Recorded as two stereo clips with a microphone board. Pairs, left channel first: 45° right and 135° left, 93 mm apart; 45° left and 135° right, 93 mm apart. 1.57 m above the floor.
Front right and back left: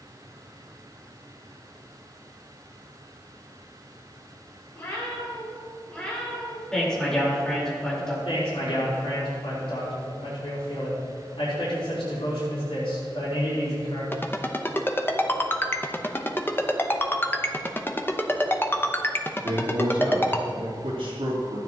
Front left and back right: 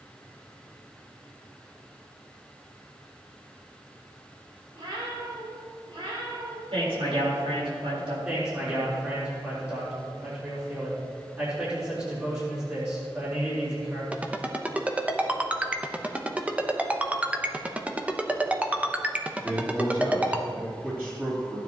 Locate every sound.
4.7 s a cat meowing: 110° right, 4.5 m; by 6.6 s 125° right, 4 m
6.7 s a man speaking: 130° right, 4 m
8.2 s a man speaking: 70° right, 4 m
14.1 s a ringtone: 75° right, 0.8 m
19.4 s a man speaking: 150° left, 3 m